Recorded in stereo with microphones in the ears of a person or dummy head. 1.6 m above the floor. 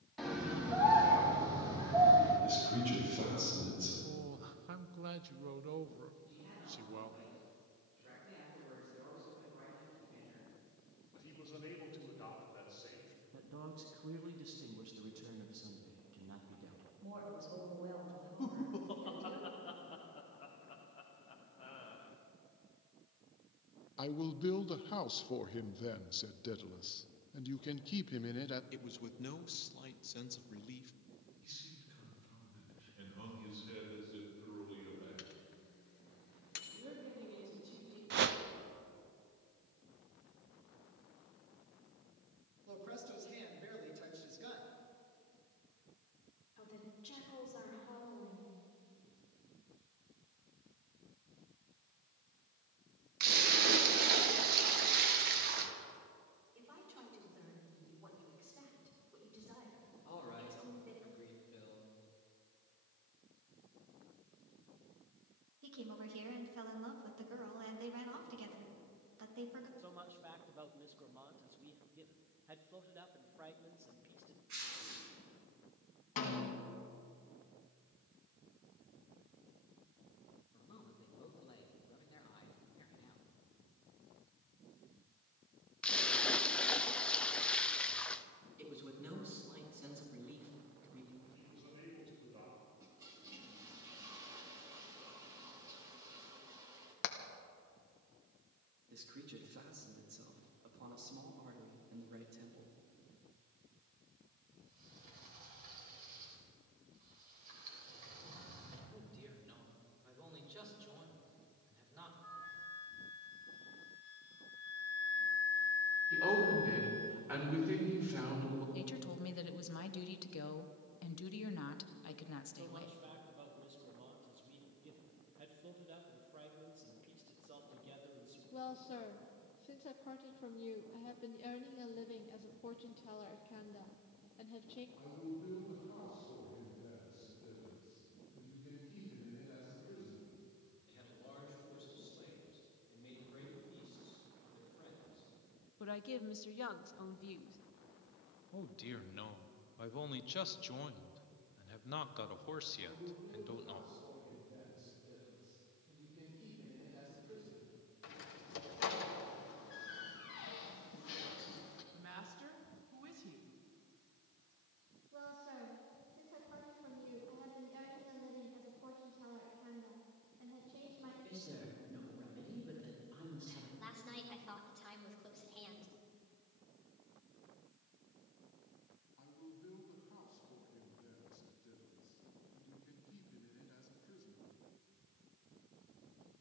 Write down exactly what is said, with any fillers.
This creature fascinates him. Oh, I'm glad you rode over. He had a See, well, fight directly afterwards. Dogs have been right to keep entering. But he was unable to adopt that sage. That dogs clearly distinguish the return of Sunday cannot be doubted. Morton was overwhelmed with horror. And you? I will build a house for him then, said Daedalus, and you can keep him in it at... It was with no slight sense of relief. He seemed confounded and hung his head as if thoroughly abashed. You're getting into too deep territory. Lopresto's hand barely touched his gun. Oh, the jackals are howling. If I try to learn from you what you expect, what you desire... All right, it's only fair. Agreed, Phil. He came over here and fell in love with the girl, and they ran off together. But they forgot... So much fact about Miss Grammont as we have given had floated up in fragments and pieced it... For a moment, they both lay, rubbing their eyes and comparing notes. It was with no slight sense of relief that we... He was unable to adopt... This creature fastened itself upon a small artery in the right temple. Oh dear, no. I've only just joined, and have not... He opened it, and within he found... Nature told me that it was my duty to go, and duty or not, I could not stay away. So much fact about Miss Grammont as we have given had floated up in fragments and pieced itself together in... Well, sir, since I parted from you, I have been earning a living as a fortune teller at Kanda, and have changed... I will build a house for him then, said Daedalus, and you can keep him in it as a prisoner. They had a large force of slaves, and made great feasts for their friends. Would I give Mister Young's own views? Oh dear, no. I've only just joined, and have not got a horse yet, and don't know... for him then, said Daedalus, and you can keep him in it as a prisoner. Master? Who is he? Well, sir, since I parted from you, I have been earning a living as a fortune teller at Kanda, and have changed my... Is there no remedy but that I must have... Last night I thought the time was close at hand. I will build a house for him then, said Daedalus, and you can keep him in it as a prisoner.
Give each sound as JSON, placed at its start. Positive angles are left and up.
{"t": 0.2, "sound": "a scream", "side_deg": 5, "distance_m": 3.0}
{"t": 2.4, "sound": "a man speaking", "side_deg": -50, "distance_m": 8.0}
{"t": 4.0, "sound": "a man speaking", "side_deg": -55, "distance_m": 0.8}
{"t": 6.3, "sound": "a man speaking", "side_deg": -55, "distance_m": 6.5}
{"t": 11.1, "sound": "a man speaking", "side_deg": 20, "distance_m": 4.0}
{"t": 13.3, "sound": "a man speaking", "side_deg": -80, "distance_m": 1.2}
{"t": 17.0, "sound": "a woman speaking", "side_deg": -60, "distance_m": 3.5}
{"t": 18.4, "sound": "laughter", "side_deg": 25, "distance_m": 1.2}
{"t": 24.0, "sound": "a man speaking", "side_deg": 35, "distance_m": 0.5}
{"t": 28.7, "sound": "a man speaking", "side_deg": 65, "distance_m": 0.8}
{"t": 31.4, "sound": "a man speaking", "side_deg": -85, "distance_m": 7.0}
{"t": 35.2, "sound": "a microwave", "side_deg": 50, "distance_m": 0.8}
{"t": 36.6, "sound": "a woman speaking", "side_deg": -35, "distance_m": 3.0}
{"t": 38.1, "sound": "a whoosh", "side_deg": -65, "distance_m": 0.6}
{"t": 42.7, "sound": "a woman speaking", "side_deg": -80, "distance_m": 3.0}
{"t": 46.6, "sound": "a woman speaking", "side_deg": 30, "distance_m": 4.0}
{"t": 53.2, "sound": "a splash", "side_deg": -50, "distance_m": 1.6}
{"t": 56.5, "sound": "a woman speaking", "side_deg": -15, "distance_m": 5.5}
{"t": 60.0, "sound": "a man speaking", "side_deg": 35, "distance_m": 3.0}
{"t": 65.6, "sound": "a woman speaking", "side_deg": -85, "distance_m": 2.5}
{"t": 69.8, "sound": "a man speaking", "side_deg": -15, "distance_m": 1.0}
{"t": 74.5, "sound": "tearing paper", "side_deg": -75, "distance_m": 6.5}
{"t": 76.2, "sound": "a snare drum", "side_deg": 40, "distance_m": 2.5}
{"t": 80.5, "sound": "a man speaking", "side_deg": 25, "distance_m": 2.5}
{"t": 85.8, "sound": "a splash", "side_deg": 10, "distance_m": 0.6}
{"t": 88.6, "sound": "a man speaking", "side_deg": -10, "distance_m": 7.0}
{"t": 91.2, "sound": "a man speaking", "side_deg": -35, "distance_m": 7.5}
{"t": 92.8, "sound": "a toilet flushing", "side_deg": -15, "distance_m": 1.8}
{"t": 97.0, "sound": "hammering", "side_deg": 60, "distance_m": 1.0}
{"t": 98.9, "sound": "a man speaking", "side_deg": -60, "distance_m": 2.5}
{"t": 104.5, "sound": "a sliding door", "side_deg": -40, "distance_m": 4.0}
{"t": 108.9, "sound": "a man speaking", "side_deg": -10, "distance_m": 5.5}
{"t": 112.2, "sound": "a flute", "side_deg": 20, "distance_m": 2.5}
{"t": 116.1, "sound": "a woman speaking", "side_deg": -15, "distance_m": 5.0}
{"t": 118.7, "sound": "a woman speaking", "side_deg": 85, "distance_m": 1.1}
{"t": 122.5, "sound": "a man speaking", "side_deg": -40, "distance_m": 1.7}
{"t": 128.5, "sound": "a woman speaking", "side_deg": 45, "distance_m": 0.7}
{"t": 135.0, "sound": "a man speaking", "side_deg": 40, "distance_m": 5.0}
{"t": 140.8, "sound": "a man speaking", "side_deg": 25, "distance_m": 6.5}
{"t": 145.8, "sound": "a woman speaking", "side_deg": 80, "distance_m": 0.7}
{"t": 148.5, "sound": "a man speaking", "side_deg": 65, "distance_m": 0.8}
{"t": 152.8, "sound": "a man speaking", "side_deg": -35, "distance_m": 4.5}
{"t": 158.0, "sound": "a door slam", "side_deg": 60, "distance_m": 1.6}
{"t": 161.9, "sound": "a woman speaking", "side_deg": -75, "distance_m": 1.5}
{"t": 165.1, "sound": "a woman speaking", "side_deg": -75, "distance_m": 2.0}
{"t": 171.2, "sound": "a woman speaking", "side_deg": -15, "distance_m": 5.0}
{"t": 173.8, "sound": "a woman speaking", "side_deg": 0, "distance_m": 3.0}
{"t": 179.2, "sound": "a man speaking", "side_deg": 70, "distance_m": 3.0}